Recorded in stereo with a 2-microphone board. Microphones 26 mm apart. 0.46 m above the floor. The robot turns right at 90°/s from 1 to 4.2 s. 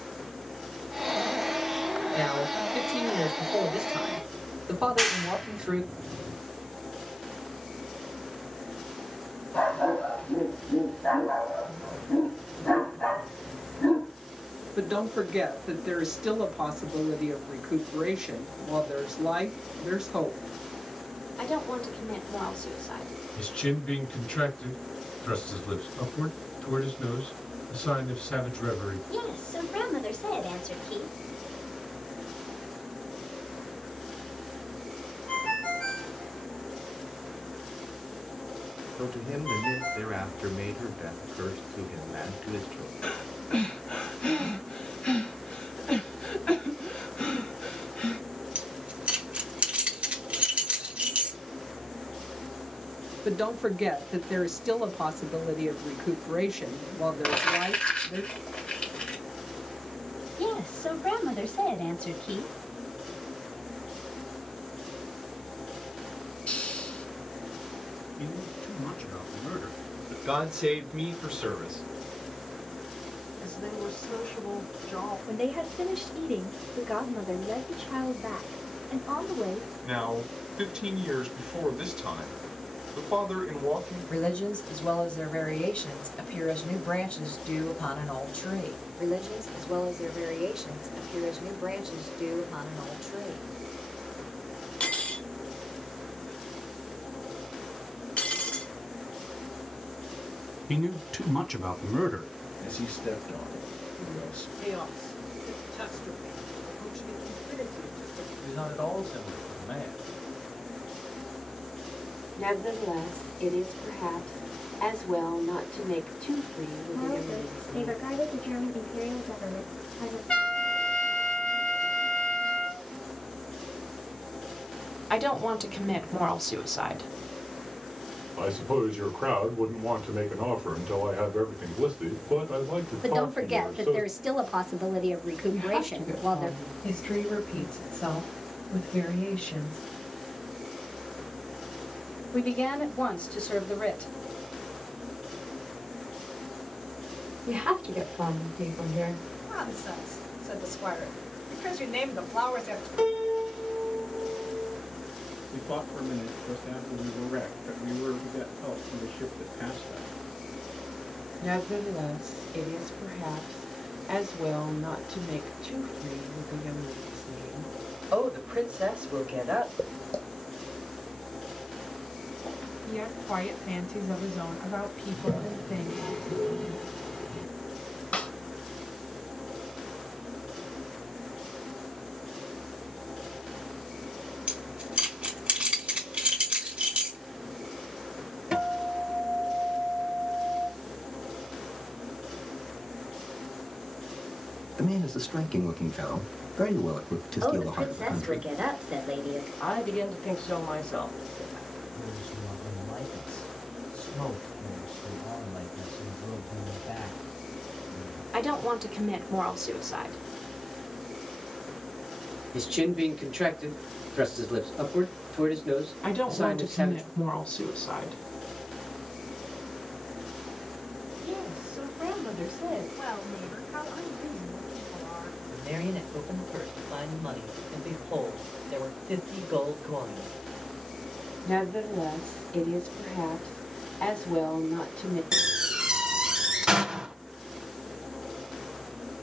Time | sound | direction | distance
2.1 | a man speaking | 105° left | 1.7 m
4.8 | a clap | 5° left (ahead or behind) | 0.6 m
9.5 | a dog barking | 70° left (ahead or behind) | 2.5 m
14.8 | a woman speaking | 25° right (ahead or behind) | 1.3 m
21.4 | a woman speaking | 50° left (ahead or behind) | 3 m
23.4 | a man speaking | 50° left (ahead or behind) | 3.5 m
29.1 | a woman speaking | 45° left (ahead or behind) | 2 m
35.3 | a ringtone | 55° left (ahead or behind) | 3 m
39.0 | a man speaking | 30° right (ahead or behind) | 1.4 m
43.0 | breathing | 55° left (ahead or behind) | 2.5 m
48.5 | keys jangling | 60° right (ahead or behind) | 1.2 m
53.2 | a woman speaking | 15° right (ahead or behind) | 0.7 m
57.2 | crumpling | 50° left (ahead or behind) | 3.5 m
60.4 | a woman speaking | 60° left (ahead or behind) | 3 m
66.5 | a hiss | 65° left (ahead or behind) | 1.0 m
68.2 | a man speaking | 60° left (ahead or behind) | 2.5 m
70.2 | a man speaking | 30° right (ahead or behind) | 1.4 m
73.4 | a woman speaking | 55° left (ahead or behind) | 2 m
75.3 | a woman speaking | 5° right (ahead or behind) | 1.0 m
79.8 | a man speaking | 35° right (ahead or behind) | 1.7 m
84.1 | a woman speaking | 55° left (ahead or behind) | 1.7 m
89.0 | a woman speaking | 20° right (ahead or behind) | 1.1 m
94.8 | cutlery clinking | 60° left (ahead or behind) | 0.8 m
100.7 | a man speaking | centre (ahead or behind) | 1.1 m
102.6 | a man speaking | 70° left (ahead or behind) | 3 m
104.6 | a man speaking | 10° left (ahead or behind) | 1.6 m
108.4 | a man speaking | 60° left (ahead or behind) | 2.5 m
112.4 | a woman speaking | 50° left (ahead or behind) | 3.5 m
116.9 | a woman speaking | 45° left (ahead or behind) | 3 m
120.3 | a trumpet | 50° left (ahead or behind) | 1.8 m
125.1 | a woman speaking | 10° left (ahead or behind) | 0.9 m
128.4 | a man speaking | 35° right (ahead or behind) | 1.5 m
133.0 | a woman speaking | 15° right (ahead or behind) | 1.0 m
135.5 | a woman speaking | 45° left (ahead or behind) | 3 m
136.8 | a woman speaking | 35° left (ahead or behind) | 2 m
142.3 | a woman speaking | 65° left (ahead or behind) | 1.6 m
147.5 | a woman speaking | 60° right (ahead or behind) | 1.5 m
149.5 | a woman speaking | 20° left (ahead or behind) | 1.9 m
153.0 | a piano | 55° right (ahead or behind) | 0.9 m
155.5 | a man speaking | 25° left (ahead or behind) | 1.0 m
161.4 | a woman speaking | 30° right (ahead or behind) | 1.4 m
168.1 | a woman speaking | 60° right (ahead or behind) | 1.8 m
169.8 | footsteps | 45° left (ahead or behind) | 0.6 m
172.9 | a woman speaking | 35° left (ahead or behind) | 2 m
175.1 | a toilet flushing | 25° left (ahead or behind) | 0.7 m
178.1 | a snare drum | 70° left (ahead or behind) | 1.0 m
184.5 | keys jangling | 70° right (ahead or behind) | 2.0 m
188.5 | a guitar | 30° right (ahead or behind) | 0.7 m
194.8 | a man speaking | 20° left (ahead or behind) | 1.2 m
197.4 | a woman speaking | 55° right (ahead or behind) | 1.7 m
199.6 | a woman speaking | 45° left (ahead or behind) | 3 m
201.9 | a man speaking | 55° left (ahead or behind) | 3.5 m
208.3 | a woman speaking | 10° right (ahead or behind) | 0.9 m
212.5 | a man speaking | 15° right (ahead or behind) | 1.3 m
216.0 | a woman speaking | 55° left (ahead or behind) | 3 m
221.2 | a woman speaking | 50° right (ahead or behind) | 1.9 m
222.9 | a woman speaking | 60° left (ahead or behind) | 3 m
225.5 | a man speaking | 50° right (ahead or behind) | 1.6 m
231.4 | a woman speaking | 60° left (ahead or behind) | 3.5 m
235.3 | a door slam | 30° right (ahead or behind) | 0.8 m